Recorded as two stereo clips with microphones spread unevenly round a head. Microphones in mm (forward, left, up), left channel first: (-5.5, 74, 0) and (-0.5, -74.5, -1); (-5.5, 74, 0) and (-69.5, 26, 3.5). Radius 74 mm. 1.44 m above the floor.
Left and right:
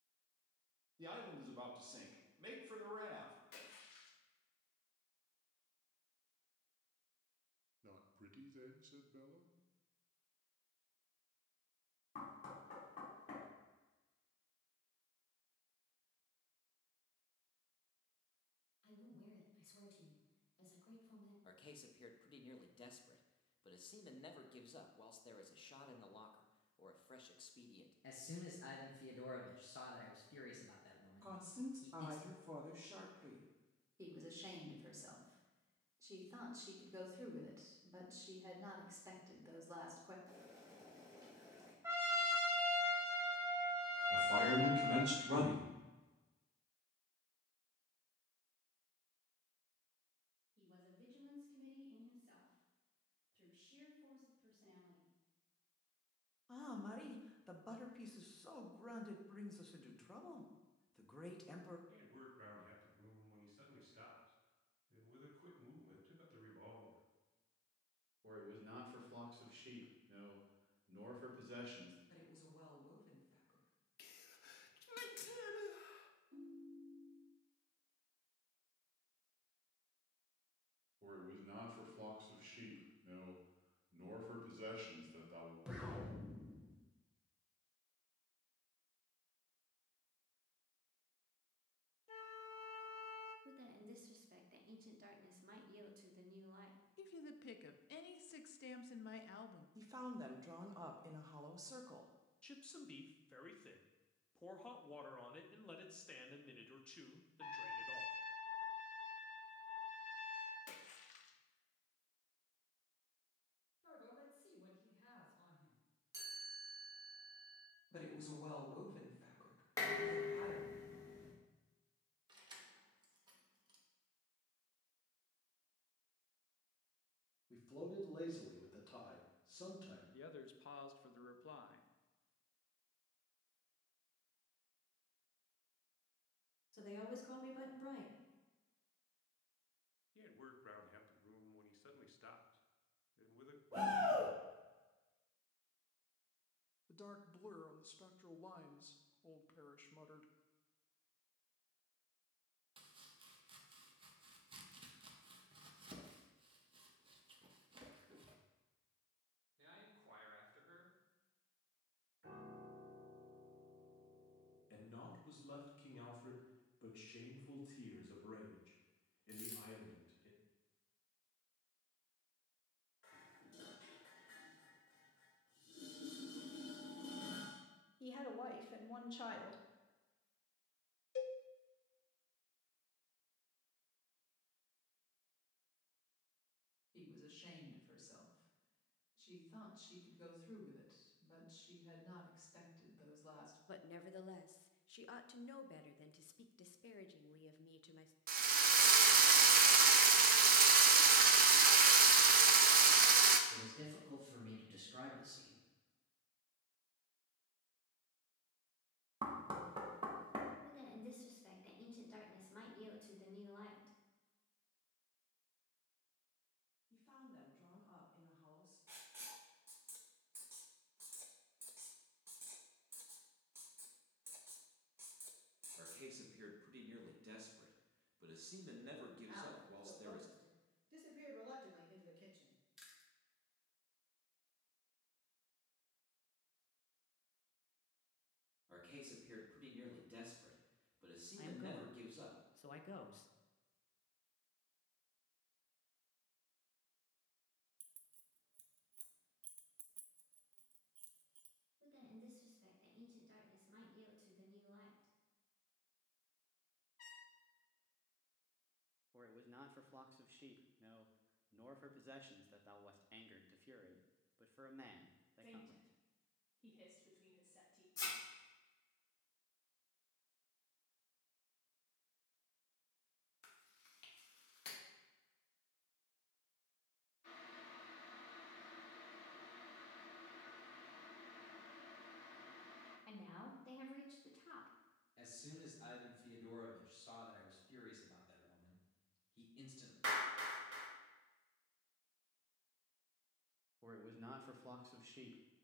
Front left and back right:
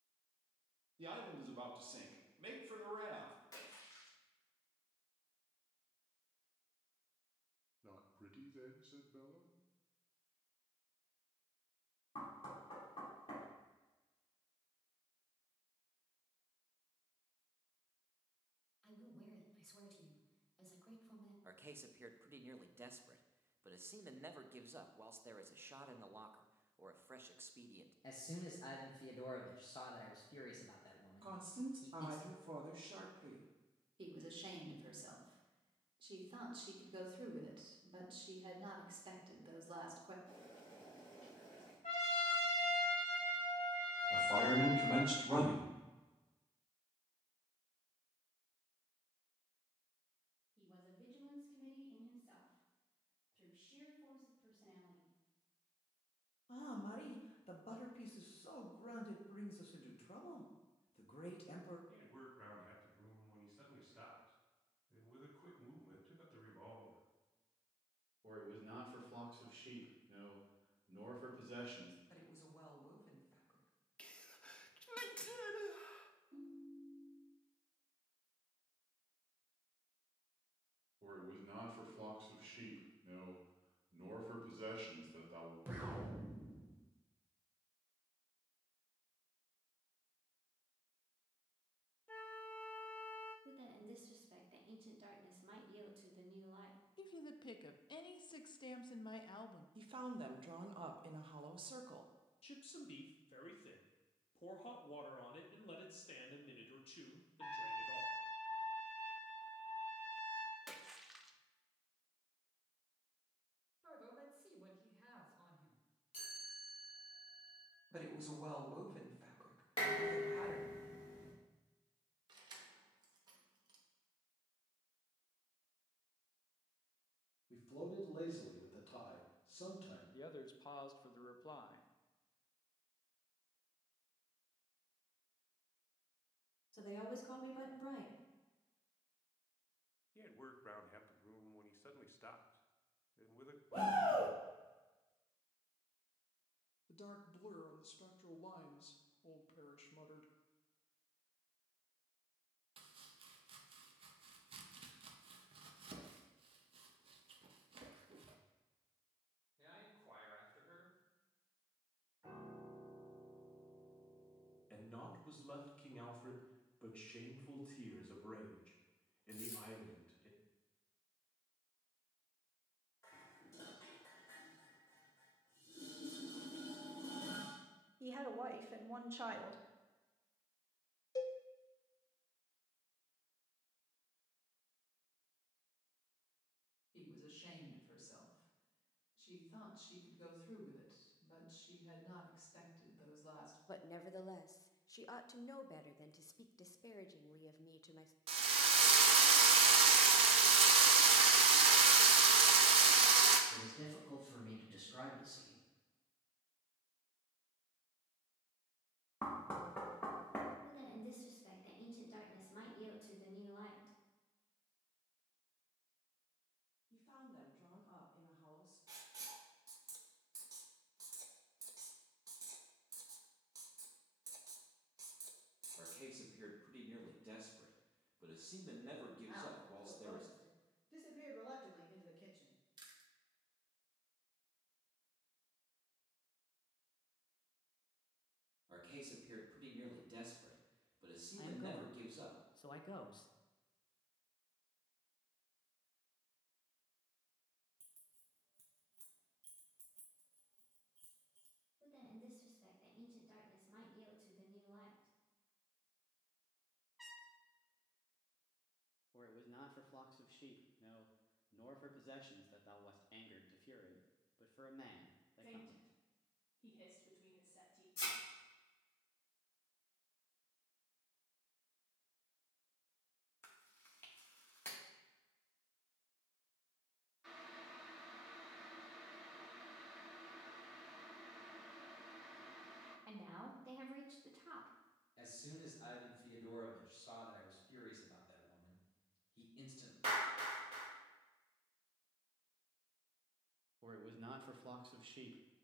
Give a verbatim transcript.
The island is about to sink. Make for the raft. Not pretty then, said Bella. I will wear it, I swear to you, as a grateful man. Our case appeared pretty nearly desperate, but a seaman never gives up whilst there is a shot in the locker or a fresh expedient. As soon as Ivan Fyodorovich saw that I was furious about that woman, Constance eyed her father sharply. He was ashamed of herself. She thought she could go through with it, but she had not expected those last questions. The firemen commenced running. He was a vigilance committee in himself, through sheer force of personality. Ah, Marie, the butter piece is so grunt it brings us into trouble. The great emperor... He worked around half the room when he suddenly stopped, and with a quick movement took up the revolver. For it was not for flocks of sheep, no, nor for possessions. But it was a well-woven fabric. For it was not for flocks of sheep, no, nor for possessions that thou... That in this respect, the ancient darkness might yield to the new light. Give you the pick of any six stamps in my album. He found them drawn up in a hollow circle. Chip some beef very thin, pour hot water on it, and let it stand a minute or two, then drain it off. Fargo, let's see what he has on him. But it was a well-woven fabric. The pattern. We floated lazily with the tide. Sometimes the others paused for the reply. So they always call me Button Bright. He had worked round half the room when he suddenly stopped, and with a... The dark blur on the structural lines, old Parrish muttered. May I inquire after her? And naught was left King Alfred but shameful tears of rage in the island. He had a wife and one child. He was ashamed of herself. She thought she could go through with it, but she had not expected those last... But nevertheless, she ought to know better than to speak disparagingly of me to my... It is difficult for me to describe the scene. But then in this respect, the ancient darkness might yield to the new light. He found them drawn up in a hollow... Our case appeared pretty nearly desperate, but a seaman never gives Al, up whilst there is... disappeared reluctantly into the kitchen. Our case appeared pretty nearly desperate, but a seaman never gives up. So I goes. But then in this respect, the ancient darkness might yield to the new light. For it was not for flocks of sheep, no, nor for possessions that thou wast angered to fury, but for a man that fainted. He hissed between his set teeth. And now they have reached the top. As soon as Ivan Fyodorovich saw that I was furious about that woman, he instantly... For it was not for flocks of sheep.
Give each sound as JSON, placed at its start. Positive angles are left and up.
{"t": 1.0, "sound": "a man speaking", "azimuth_deg": -155, "distance_m": 1.4}
{"t": 3.5, "sound": "a splash", "azimuth_deg": 75, "distance_m": 1.7}
{"t": 7.8, "sound": "a man speaking", "azimuth_deg": -65, "distance_m": 0.6}
{"t": 12.2, "sound": "knocking", "azimuth_deg": 45, "distance_m": 2.5}
{"t": 18.8, "sound": "a woman speaking", "azimuth_deg": 125, "distance_m": 3.0}
{"t": 21.4, "sound": "a man speaking", "azimuth_deg": 155, "distance_m": 0.7}
{"t": 28.0, "sound": "a man speaking", "azimuth_deg": 80, "distance_m": 0.8}
{"t": 31.2, "sound": "a woman speaking", "azimuth_deg": -160, "distance_m": 0.9}
{"t": 34.0, "sound": "a woman speaking", "azimuth_deg": -160, "distance_m": 1.5}
{"t": 40.3, "sound": "boiling", "azimuth_deg": -20, "distance_m": 1.5}
{"t": 41.8, "sound": "a trumpet", "azimuth_deg": -15, "distance_m": 0.9}
{"t": 44.1, "sound": "a man speaking", "azimuth_deg": -65, "distance_m": 2.0}
{"t": 50.6, "sound": "a woman speaking", "azimuth_deg": -55, "distance_m": 2.5}
{"t": 56.5, "sound": "a woman speaking", "azimuth_deg": 5, "distance_m": 1.0}
{"t": 61.9, "sound": "a man speaking", "azimuth_deg": -50, "distance_m": 3.0}
{"t": 68.2, "sound": "a man speaking", "azimuth_deg": -115, "distance_m": 1.8}
{"t": 72.1, "sound": "a woman speaking", "azimuth_deg": 90, "distance_m": 3.0}
{"t": 74.0, "sound": "a sneeze", "azimuth_deg": 115, "distance_m": 0.8}
{"t": 76.3, "sound": "a ringtone", "azimuth_deg": -105, "distance_m": 2.0}
{"t": 81.0, "sound": "a man speaking", "azimuth_deg": -130, "distance_m": 1.8}
{"t": 85.7, "sound": "an explosion", "azimuth_deg": -170, "distance_m": 1.2}
{"t": 92.1, "sound": "a flute", "azimuth_deg": 100, "distance_m": 0.5}
{"t": 93.5, "sound": "a woman speaking", "azimuth_deg": -120, "distance_m": 0.9}
{"t": 97.0, "sound": "a woman speaking", "azimuth_deg": 65, "distance_m": 0.5}
{"t": 99.8, "sound": "a woman speaking", "azimuth_deg": -160, "distance_m": 0.7}
{"t": 102.4, "sound": "a man speaking", "azimuth_deg": 5, "distance_m": 0.7}
{"t": 107.4, "sound": "a trumpet", "azimuth_deg": 85, "distance_m": 1.6}
{"t": 110.7, "sound": "a splash", "azimuth_deg": 130, "distance_m": 0.7}
{"t": 113.8, "sound": "a man speaking", "azimuth_deg": 125, "distance_m": 3.0}
{"t": 116.1, "sound": "a chime", "azimuth_deg": -20, "distance_m": 1.6}
{"t": 117.9, "sound": "a woman speaking", "azimuth_deg": 145, "distance_m": 1.3}
{"t": 119.8, "sound": "dishes clattering", "azimuth_deg": 20, "distance_m": 1.4}
{"t": 122.3, "sound": "keys jangling", "azimuth_deg": -145, "distance_m": 0.9}
{"t": 127.5, "sound": "a man speaking", "azimuth_deg": 25, "distance_m": 1.3}
{"t": 130.1, "sound": "a man speaking", "azimuth_deg": 80, "distance_m": 0.7}
{"t": 136.7, "sound": "a woman speaking", "azimuth_deg": 55, "distance_m": 1.9}
{"t": 140.2, "sound": "a man speaking", "azimuth_deg": 100, "distance_m": 0.8}
{"t": 143.7, "sound": "a shout", "azimuth_deg": -25, "distance_m": 2.0}
{"t": 146.9, "sound": "a woman speaking", "azimuth_deg": 10, "distance_m": 0.6}
{"t": 152.8, "sound": "chopping", "azimuth_deg": -150, "distance_m": 0.6}
{"t": 159.6, "sound": "a man speaking", "azimuth_deg": -70, "distance_m": 2.0}
{"t": 162.2, "sound": "a piano", "azimuth_deg": -70, "distance_m": 3.0}
{"t": 164.7, "sound": "a man speaking", "azimuth_deg": 110, "distance_m": 2.5}
{"t": 169.3, "sound": "a dropped coin", "azimuth_deg": 10, "distance_m": 1.4}
{"t": 173.0, "sound": "dishes clattering", "azimuth_deg": 90, "distance_m": 2.5}
{"t": 178.0, "sound": "a woman speaking", "azimuth_deg": 155, "distance_m": 1.0}
{"t": 181.2, "sound": "a cowbell", "azimuth_deg": 80, "distance_m": 0.7}
{"t": 186.9, "sound": "a woman speaking", "azimuth_deg": 25, "distance_m": 2.5}
{"t": 193.7, "sound": "a woman speaking", "azimuth_deg": 85, "distance_m": 0.6}
{"t": 198.3, "sound": "a drill", "azimuth_deg": -125, "distance_m": 0.5}
{"t": 203.5, "sound": "a man speaking", "azimuth_deg": -45, "distance_m": 3.0}
{"t": 209.2, "sound": "knocking", "azimuth_deg": -35, "distance_m": 0.8}
{"t": 210.6, "sound": "a woman speaking", "azimuth_deg": 10, "distance_m": 2.0}
{"t": 216.9, "sound": "a woman speaking", "azimuth_deg": 15, "distance_m": 2.5}
{"t": 218.9, "sound": "writing", "azimuth_deg": -160, "distance_m": 0.8}
{"t": 225.8, "sound": "a man speaking", "azimuth_deg": -65, "distance_m": 0.9}
{"t": 229.3, "sound": "a man speaking", "azimuth_deg": -50, "distance_m": 1.8}
{"t": 232.8, "sound": "chewing", "azimuth_deg": -175, "distance_m": 1.1}
{"t": 238.7, "sound": "a man speaking", "azimuth_deg": -170, "distance_m": 1.5}
{"t": 241.4, "sound": "a man speaking", "azimuth_deg": 55, "distance_m": 0.6}
{"t": 247.8, "sound": "keys jangling", "azimuth_deg": -80, "distance_m": 0.5}
{"t": 251.8, "sound": "a woman speaking", "azimuth_deg": -65, "distance_m": 2.5}
{"t": 257.0, "sound": "a trumpet", "azimuth_deg": 130, "distance_m": 1.2}
{"t": 259.1, "sound": "a man speaking", "azimuth_deg": -15, "distance_m": 0.6}
{"t": 265.4, "sound": "a woman speaking", "azimuth_deg": 0, "distance_m": 1.6}
{"t": 268.0, "sound": "a thud", "azimuth_deg": 25, "distance_m": 2.5}
{"t": 273.4, "sound": "chewing", "azimuth_deg": 100, "distance_m": 1.6}
{"t": 277.2, "sound": "boiling", "azimuth_deg": 135, "distance_m": 1.5}
{"t": 283.1, "sound": "a woman speaking", "azimuth_deg": 150, "distance_m": 1.1}
{"t": 285.2, "sound": "a man speaking", "azimuth_deg": 35, "distance_m": 3.0}
{"t": 290.0, "sound": "a clap", "azimuth_deg": -105, "distance_m": 1.7}
{"t": 293.8, "sound": "a man speaking", "azimuth_deg": -160, "distance_m": 0.7}